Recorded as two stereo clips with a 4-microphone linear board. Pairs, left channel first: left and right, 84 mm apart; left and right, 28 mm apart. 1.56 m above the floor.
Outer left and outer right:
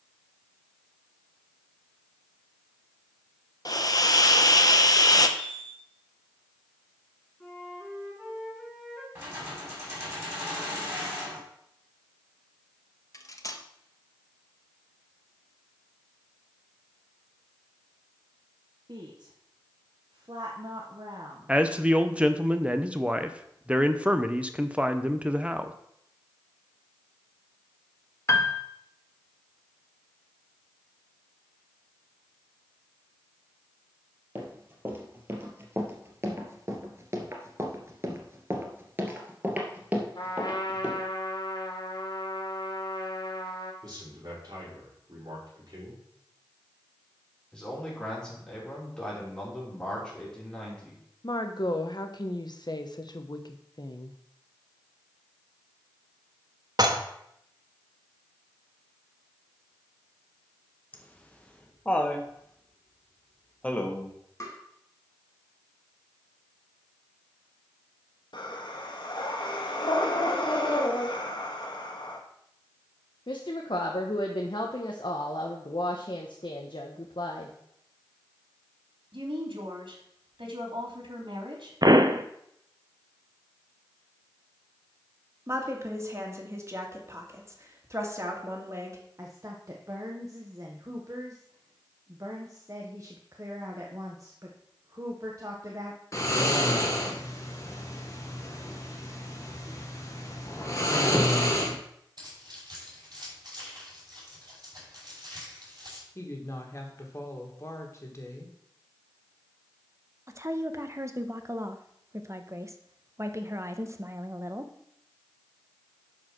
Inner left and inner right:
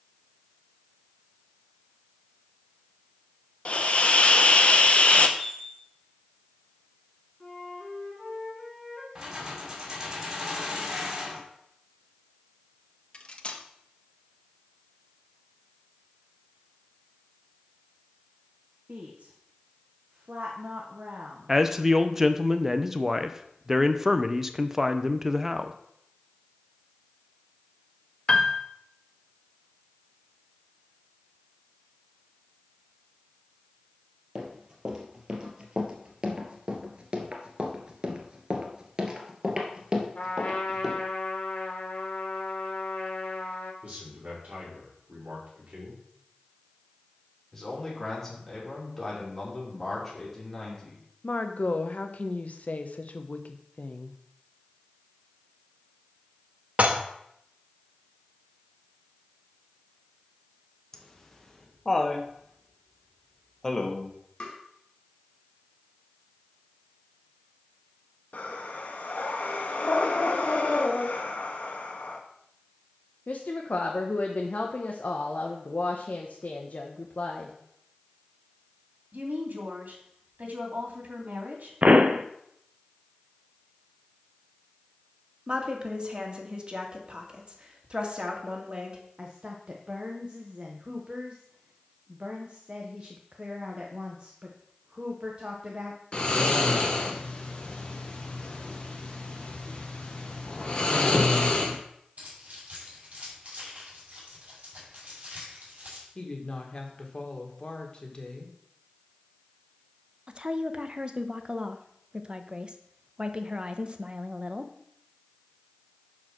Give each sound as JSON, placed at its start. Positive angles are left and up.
{"t": 3.6, "sound": "a hiss", "side_deg": 50, "distance_m": 0.9}
{"t": 5.4, "sound": "a chime", "side_deg": 5, "distance_m": 3.0}
{"t": 7.4, "sound": "a flute", "side_deg": 10, "distance_m": 4.0}
{"t": 9.2, "sound": "keys jangling", "side_deg": -30, "distance_m": 6.5}
{"t": 13.1, "sound": "cutlery clinking", "side_deg": 40, "distance_m": 1.0}
{"t": 18.9, "sound": "a woman speaking", "side_deg": -65, "distance_m": 1.4}
{"t": 21.5, "sound": "a man speaking", "side_deg": -15, "distance_m": 0.9}
{"t": 28.3, "sound": "a piano", "side_deg": 35, "distance_m": 1.1}
{"t": 34.4, "sound": "running footsteps", "side_deg": -25, "distance_m": 3.0}
{"t": 40.1, "sound": "a trumpet", "side_deg": 60, "distance_m": 2.0}
{"t": 43.8, "sound": "a man speaking", "side_deg": -55, "distance_m": 5.5}
{"t": 47.5, "sound": "a man speaking", "side_deg": 10, "distance_m": 3.5}
{"t": 51.2, "sound": "a woman speaking", "side_deg": 60, "distance_m": 1.1}
{"t": 56.8, "sound": "dishes clattering", "side_deg": -55, "distance_m": 1.2}
{"t": 60.9, "sound": "laughter", "side_deg": 15, "distance_m": 1.6}
{"t": 64.4, "sound": "tapping", "side_deg": 40, "distance_m": 2.5}
{"t": 68.3, "sound": "breathing", "side_deg": 70, "distance_m": 1.6}
{"t": 73.3, "sound": "a woman speaking", "side_deg": 75, "distance_m": 1.2}
{"t": 79.1, "sound": "a woman speaking", "side_deg": -85, "distance_m": 3.0}
{"t": 81.8, "sound": "a pop", "side_deg": -55, "distance_m": 0.7}
{"t": 85.5, "sound": "a woman speaking", "side_deg": -35, "distance_m": 2.0}
{"t": 89.2, "sound": "a woman speaking", "side_deg": -40, "distance_m": 1.1}
{"t": 96.1, "sound": "snoring", "side_deg": 40, "distance_m": 1.6}
{"t": 102.2, "sound": "keys jangling", "side_deg": -55, "distance_m": 6.5}
{"t": 106.2, "sound": "a woman speaking", "side_deg": 35, "distance_m": 2.0}
{"t": 110.3, "sound": "a woman speaking", "side_deg": -35, "distance_m": 1.0}